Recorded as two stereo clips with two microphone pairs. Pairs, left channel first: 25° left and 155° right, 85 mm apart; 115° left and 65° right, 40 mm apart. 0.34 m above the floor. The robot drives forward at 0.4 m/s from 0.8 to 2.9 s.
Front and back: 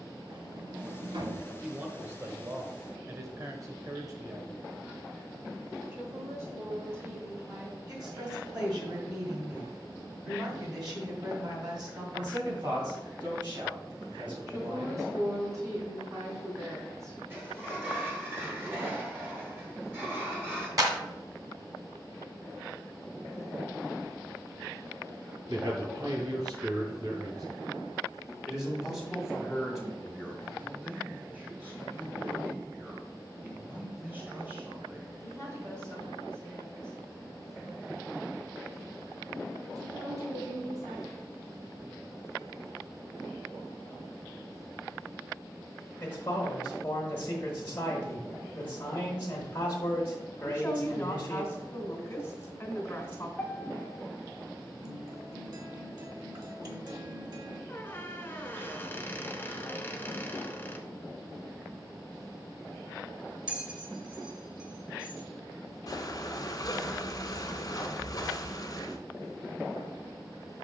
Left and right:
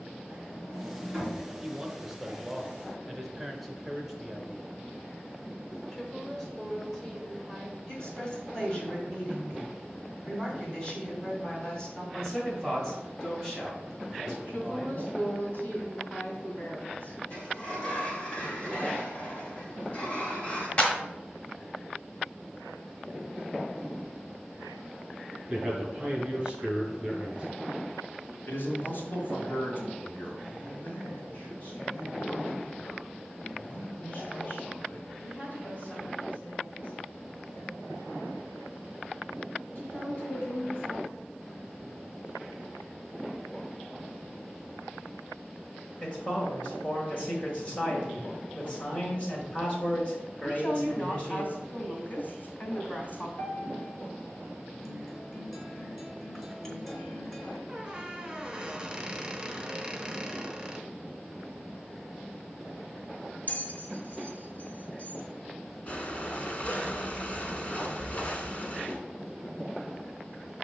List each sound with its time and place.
0.3 s a sliding door: 150° right, 3 m
1.6 s a man speaking: 100° right, 0.8 m; by 4.7 s 155° right, 1.0 m
5.9 s a woman speaking: 165° right, 1.4 m
7.9 s a woman speaking: straight behind, 2 m
12.1 s a man speaking: 160° right, 3 m
14.5 s a woman speaking: 155° left, 2.5 m
17.3 s a sliding door: 155° left, 1.4 m
20.8 s a clap: 175° left, 1.3 m
25.5 s a man speaking: 135° right, 2.5 m
28.5 s a man speaking: 115° left, 1.9 m
30.0 s a man speaking: 140° left, 1.5 m
35.2 s a woman speaking: 155° left, 2 m
39.8 s a woman speaking: 175° left, 2.5 m
46.0 s a man speaking: 80° left, 1.3 m
50.4 s a woman speaking: 85° left, 2 m
53.4 s a piano: 100° left, 1.3 m
54.8 s a guitar: 165° right, 1.0 m
57.7 s a squeak: straight ahead, 0.8 m
63.5 s a bell: 125° left, 0.7 m
65.9 s breathing: 65° left, 0.8 m